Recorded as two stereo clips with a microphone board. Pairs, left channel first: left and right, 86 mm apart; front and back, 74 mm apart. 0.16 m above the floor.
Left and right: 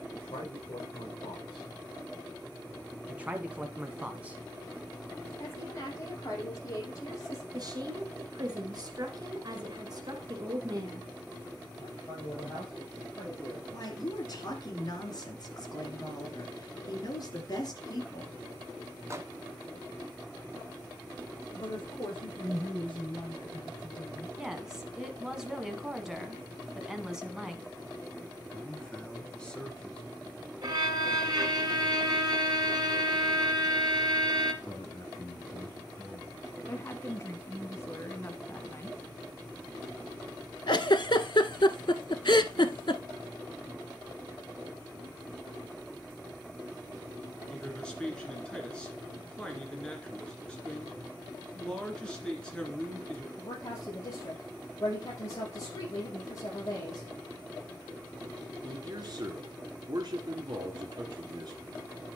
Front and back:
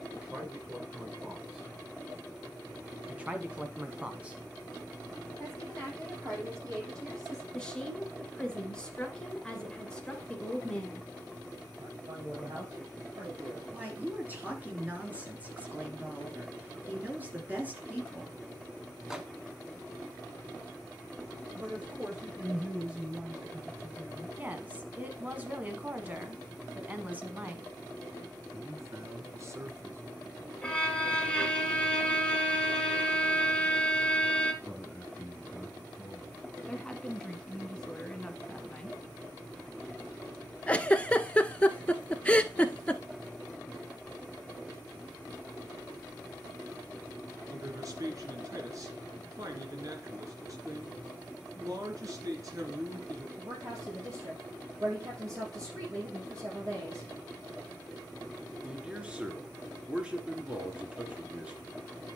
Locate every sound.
0.1 s a man speaking: 110° left, 4.5 m
3.1 s a man speaking: 135° right, 1.1 m
5.4 s a woman speaking: 135° left, 6.5 m
7.5 s a woman speaking: 75° right, 2 m
11.8 s a man speaking: 140° left, 3 m
13.7 s a woman speaking: 115° left, 3 m
19.1 s a microwave: 105° right, 0.9 m
21.5 s a woman speaking: 110° left, 7.5 m
24.4 s a woman speaking: 165° right, 1.3 m
28.5 s a man speaking: 165° left, 1.5 m
30.6 s a violin: 75° right, 2 m
34.6 s a man speaking: 75° left, 2.5 m
36.7 s a woman speaking: 70° left, 1.2 m
40.7 s a giggle: 70° left, 0.6 m
47.5 s a man speaking: 165° left, 2 m
53.4 s a woman speaking: 140° left, 6.5 m
58.6 s a man speaking: 110° right, 2 m